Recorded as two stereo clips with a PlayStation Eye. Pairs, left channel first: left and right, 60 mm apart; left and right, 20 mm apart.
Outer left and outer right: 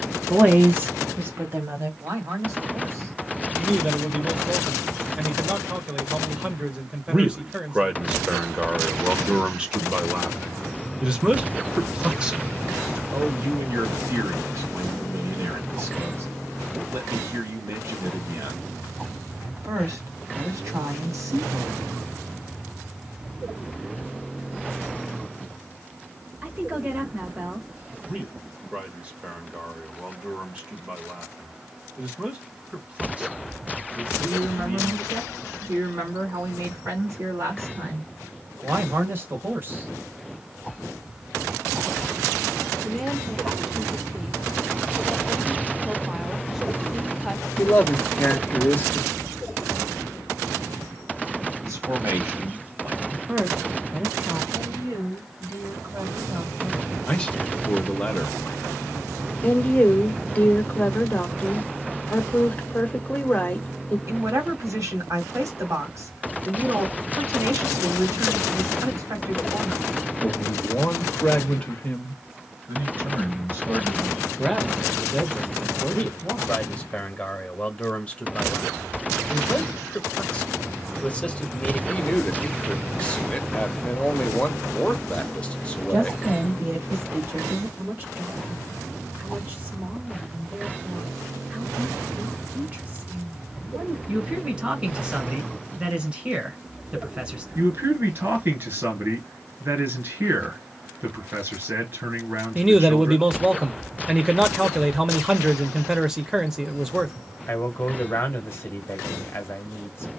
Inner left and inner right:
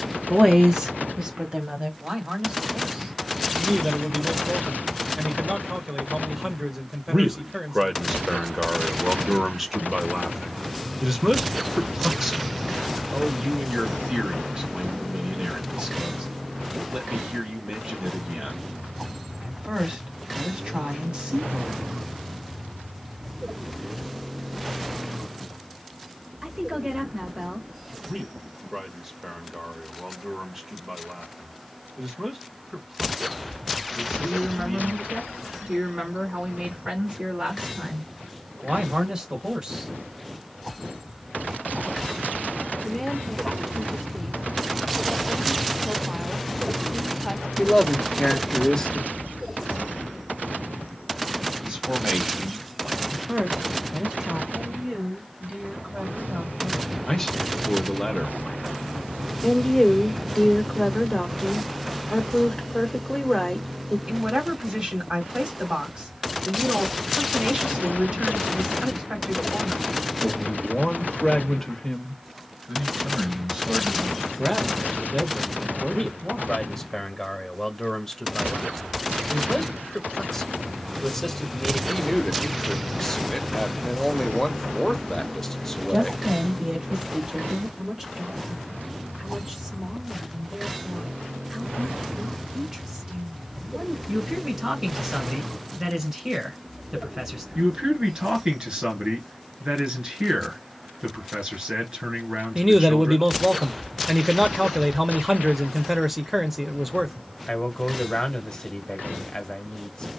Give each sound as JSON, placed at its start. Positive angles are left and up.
{"t": 0.3, "sound": "a woman speaking", "side_deg": -25, "distance_m": 1.0}
{"t": 2.0, "sound": "a man speaking", "side_deg": -55, "distance_m": 2.0}
{"t": 3.5, "sound": "a man speaking", "side_deg": -20, "distance_m": 1.1}
{"t": 7.1, "sound": "a man speaking", "side_deg": -20, "distance_m": 0.9}
{"t": 13.1, "sound": "a man speaking", "side_deg": -50, "distance_m": 2.0}
{"t": 19.4, "sound": "a woman speaking", "side_deg": -65, "distance_m": 2.0}
{"t": 26.4, "sound": "a woman speaking", "side_deg": -30, "distance_m": 1.1}
{"t": 28.0, "sound": "a man speaking", "side_deg": -25, "distance_m": 1.3}
{"t": 34.2, "sound": "a woman speaking", "side_deg": -60, "distance_m": 2.5}
{"t": 38.6, "sound": "a man speaking", "side_deg": -45, "distance_m": 1.1}
{"t": 42.9, "sound": "a woman speaking", "side_deg": -5, "distance_m": 0.9}
{"t": 47.6, "sound": "a man speaking", "side_deg": 35, "distance_m": 1.0}
{"t": 51.6, "sound": "a man speaking", "side_deg": -60, "distance_m": 2.0}
{"t": 53.1, "sound": "a woman speaking", "side_deg": -30, "distance_m": 1.1}
{"t": 54.5, "sound": "a woman speaking", "side_deg": -60, "distance_m": 3.0}
{"t": 57.1, "sound": "a man speaking", "side_deg": 20, "distance_m": 0.9}
{"t": 59.4, "sound": "a woman speaking", "side_deg": 25, "distance_m": 1.4}
{"t": 64.1, "sound": "a woman speaking", "side_deg": -60, "distance_m": 2.0}
{"t": 70.2, "sound": "a man speaking", "side_deg": 20, "distance_m": 0.8}
{"t": 72.7, "sound": "a man speaking", "side_deg": -40, "distance_m": 2.5}
{"t": 74.4, "sound": "a man speaking", "side_deg": 0, "distance_m": 0.9}
{"t": 75.9, "sound": "a man speaking", "side_deg": 20, "distance_m": 1.1}
{"t": 81.9, "sound": "a man speaking", "side_deg": 20, "distance_m": 0.9}
{"t": 85.9, "sound": "a woman speaking", "side_deg": -45, "distance_m": 2.0}
{"t": 87.8, "sound": "a woman speaking", "side_deg": -35, "distance_m": 1.6}
{"t": 94.1, "sound": "a man speaking", "side_deg": -20, "distance_m": 1.8}
{"t": 97.5, "sound": "a man speaking", "side_deg": -40, "distance_m": 2.5}
{"t": 102.5, "sound": "a man speaking", "side_deg": -10, "distance_m": 0.8}
{"t": 107.5, "sound": "a man speaking", "side_deg": 40, "distance_m": 1.4}